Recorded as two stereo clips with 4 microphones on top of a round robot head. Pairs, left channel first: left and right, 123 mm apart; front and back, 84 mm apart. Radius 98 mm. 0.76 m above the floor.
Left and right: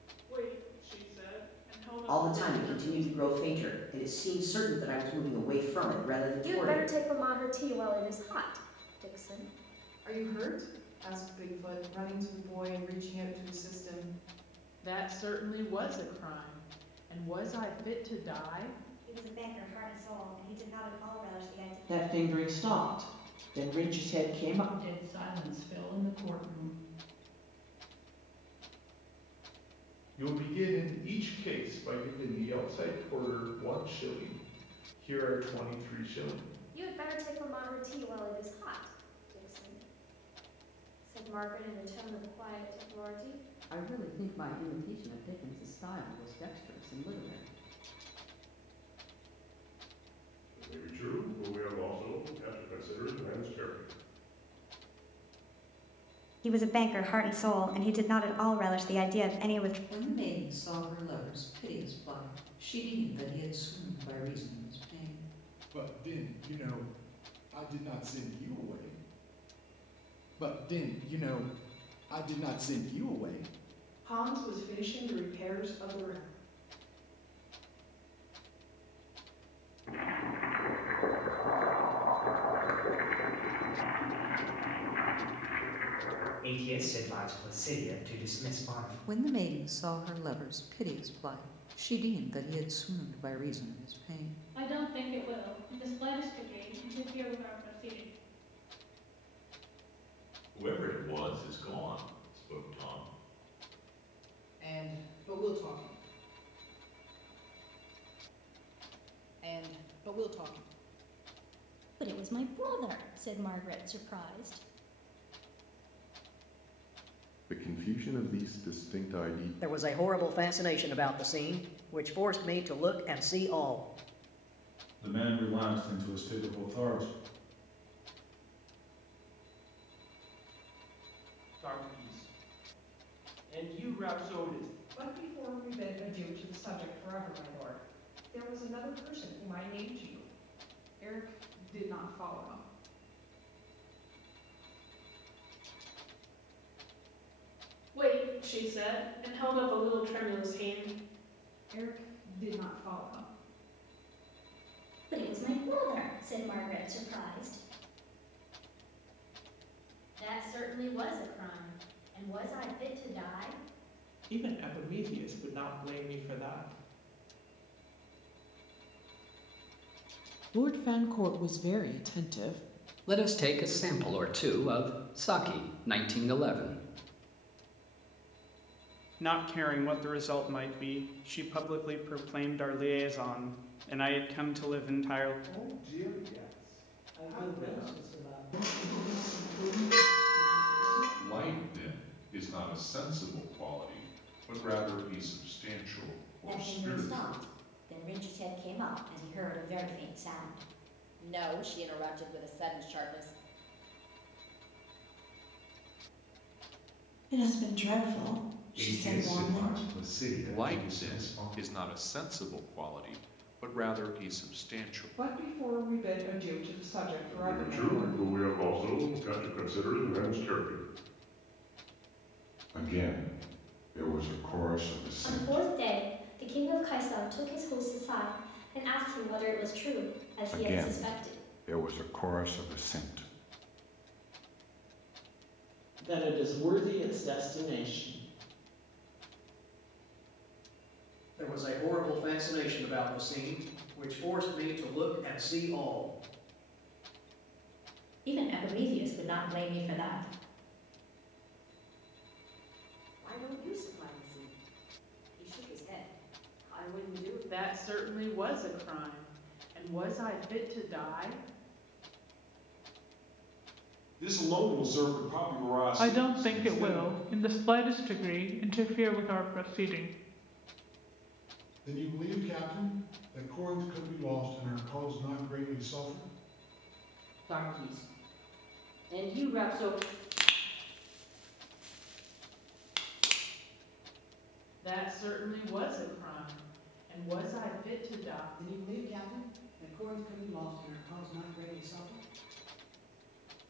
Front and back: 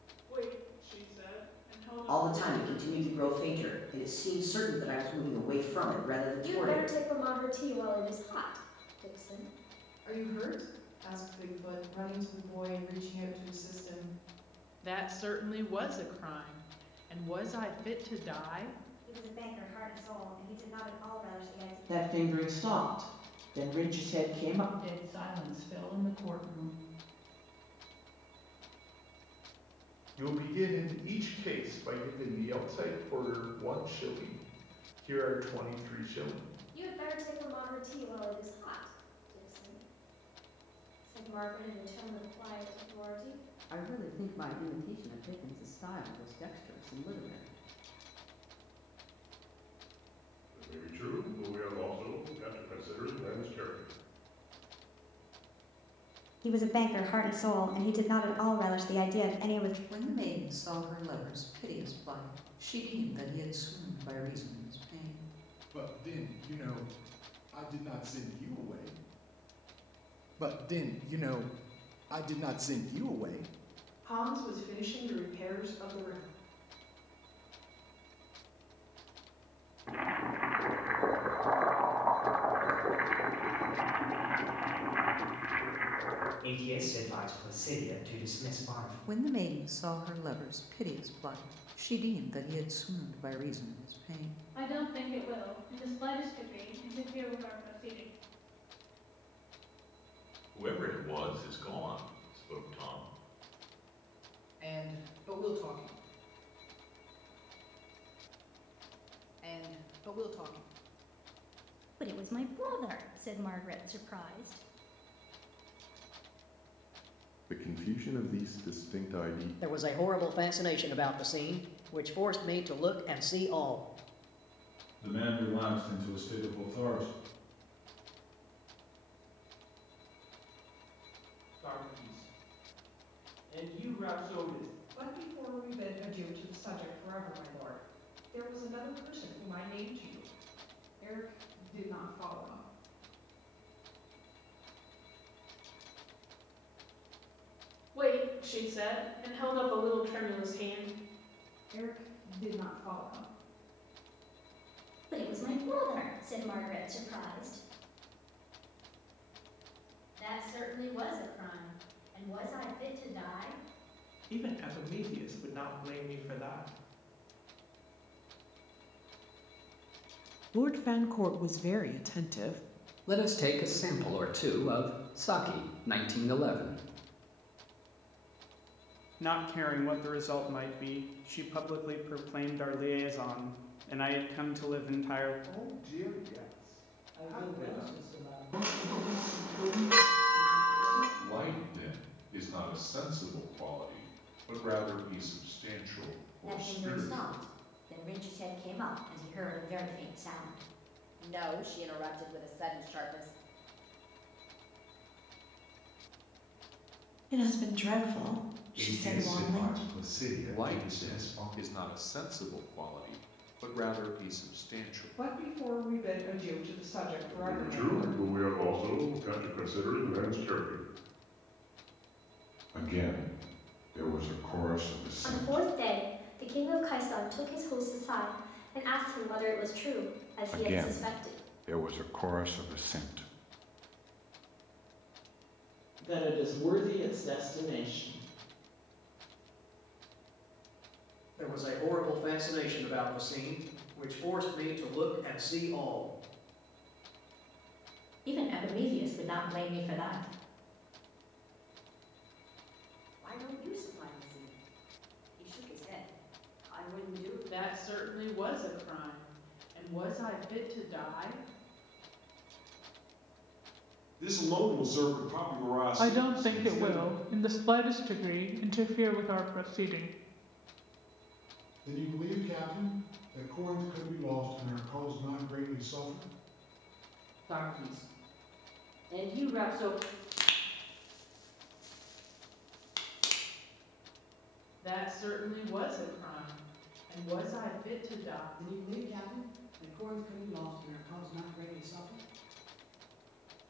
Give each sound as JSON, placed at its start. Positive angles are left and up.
{"t": 0.3, "sound": "a woman speaking", "azimuth_deg": 25, "distance_m": 3.0}
{"t": 2.1, "sound": "a man speaking", "azimuth_deg": 30, "distance_m": 1.6}
{"t": 6.4, "sound": "a woman speaking", "azimuth_deg": -20, "distance_m": 1.5}
{"t": 10.1, "sound": "a woman speaking", "azimuth_deg": -20, "distance_m": 2.5}
{"t": 14.8, "sound": "a woman speaking", "azimuth_deg": 90, "distance_m": 1.1}
{"t": 19.1, "sound": "a woman speaking", "azimuth_deg": -70, "distance_m": 2.5}
{"t": 21.9, "sound": "a woman speaking", "azimuth_deg": -140, "distance_m": 1.1}
{"t": 24.7, "sound": "a woman speaking", "azimuth_deg": -100, "distance_m": 2.5}
{"t": 30.2, "sound": "a man speaking", "azimuth_deg": 135, "distance_m": 2.5}
{"t": 36.7, "sound": "a woman speaking", "azimuth_deg": -20, "distance_m": 2.5}
{"t": 43.7, "sound": "a man speaking", "azimuth_deg": 40, "distance_m": 1.1}
{"t": 50.5, "sound": "a man speaking", "azimuth_deg": 110, "distance_m": 3.5}
{"t": 56.4, "sound": "a woman speaking", "azimuth_deg": 10, "distance_m": 0.9}
{"t": 59.9, "sound": "a woman speaking", "azimuth_deg": 140, "distance_m": 1.7}
{"t": 65.7, "sound": "a man speaking", "azimuth_deg": -90, "distance_m": 1.8}
{"t": 70.4, "sound": "a man speaking", "azimuth_deg": 140, "distance_m": 0.8}
{"t": 74.0, "sound": "a woman speaking", "azimuth_deg": 55, "distance_m": 4.0}
{"t": 79.9, "sound": "boiling", "azimuth_deg": 105, "distance_m": 0.7}
{"t": 86.4, "sound": "a man speaking", "azimuth_deg": 25, "distance_m": 4.0}
{"t": 89.1, "sound": "a woman speaking", "azimuth_deg": -140, "distance_m": 0.6}
{"t": 94.5, "sound": "a woman speaking", "azimuth_deg": -65, "distance_m": 3.0}
{"t": 100.5, "sound": "a man speaking", "azimuth_deg": 75, "distance_m": 2.5}
{"t": 104.6, "sound": "a man speaking", "azimuth_deg": 110, "distance_m": 3.0}
{"t": 109.4, "sound": "a man speaking", "azimuth_deg": -75, "distance_m": 0.9}
{"t": 112.0, "sound": "a woman speaking", "azimuth_deg": -115, "distance_m": 0.7}
{"t": 117.5, "sound": "a man speaking", "azimuth_deg": 30, "distance_m": 0.7}
{"t": 119.6, "sound": "a man speaking", "azimuth_deg": 25, "distance_m": 0.7}
{"t": 125.0, "sound": "a man speaking", "azimuth_deg": -35, "distance_m": 3.0}
{"t": 131.6, "sound": "a man speaking", "azimuth_deg": -5, "distance_m": 3.5}
{"t": 134.9, "sound": "a woman speaking", "azimuth_deg": -160, "distance_m": 2.5}
{"t": 141.0, "sound": "a woman speaking", "azimuth_deg": -5, "distance_m": 1.4}
{"t": 147.9, "sound": "a woman speaking", "azimuth_deg": -95, "distance_m": 2.0}
{"t": 151.7, "sound": "a woman speaking", "azimuth_deg": -70, "distance_m": 1.9}
{"t": 155.1, "sound": "a woman speaking", "azimuth_deg": -95, "distance_m": 2.5}
{"t": 160.2, "sound": "a woman speaking", "azimuth_deg": 55, "distance_m": 4.0}
{"t": 164.3, "sound": "a woman speaking", "azimuth_deg": -75, "distance_m": 1.4}
{"t": 170.5, "sound": "a woman speaking", "azimuth_deg": 55, "distance_m": 0.5}
{"t": 173.1, "sound": "a man speaking", "azimuth_deg": 10, "distance_m": 1.2}
{"t": 179.2, "sound": "a man speaking", "azimuth_deg": 5, "distance_m": 0.8}
{"t": 185.4, "sound": "a man speaking", "azimuth_deg": 70, "distance_m": 1.5}
{"t": 187.2, "sound": "a man speaking", "azimuth_deg": 170, "distance_m": 3.5}
{"t": 188.5, "sound": "a chime", "azimuth_deg": 115, "distance_m": 0.6}
{"t": 191.2, "sound": "a man speaking", "azimuth_deg": 170, "distance_m": 3.5}
{"t": 196.5, "sound": "a woman speaking", "azimuth_deg": -95, "distance_m": 1.7}
{"t": 201.2, "sound": "a woman speaking", "azimuth_deg": -120, "distance_m": 1.0}
{"t": 207.3, "sound": "a woman speaking", "azimuth_deg": 75, "distance_m": 1.7}
{"t": 208.8, "sound": "a man speaking", "azimuth_deg": 145, "distance_m": 3.5}
{"t": 210.5, "sound": "a man speaking", "azimuth_deg": 0, "distance_m": 1.0}
{"t": 215.2, "sound": "a woman speaking", "azimuth_deg": -55, "distance_m": 1.4}
{"t": 217.3, "sound": "a man speaking", "azimuth_deg": 160, "distance_m": 2.5}
{"t": 222.7, "sound": "a man speaking", "azimuth_deg": 40, "distance_m": 2.0}
{"t": 225.2, "sound": "a woman speaking", "azimuth_deg": 55, "distance_m": 2.5}
{"t": 230.5, "sound": "a man speaking", "azimuth_deg": 140, "distance_m": 0.7}
{"t": 236.0, "sound": "a woman speaking", "azimuth_deg": -35, "distance_m": 1.9}
{"t": 241.4, "sound": "a man speaking", "azimuth_deg": 35, "distance_m": 4.0}
{"t": 248.3, "sound": "a woman speaking", "azimuth_deg": -95, "distance_m": 2.0}
{"t": 253.2, "sound": "a woman speaking", "azimuth_deg": 70, "distance_m": 4.0}
{"t": 257.5, "sound": "a woman speaking", "azimuth_deg": -20, "distance_m": 1.7}
{"t": 264.2, "sound": "a man speaking", "azimuth_deg": -140, "distance_m": 1.9}
{"t": 266.0, "sound": "a woman speaking", "azimuth_deg": -165, "distance_m": 0.6}
{"t": 271.9, "sound": "a man speaking", "azimuth_deg": 175, "distance_m": 3.0}
{"t": 277.5, "sound": "a man speaking", "azimuth_deg": -140, "distance_m": 1.6}
{"t": 280.0, "sound": "a pop", "azimuth_deg": -10, "distance_m": 0.8}
{"t": 284.8, "sound": "a woman speaking", "azimuth_deg": 45, "distance_m": 3.5}
{"t": 288.6, "sound": "a man speaking", "azimuth_deg": -145, "distance_m": 2.0}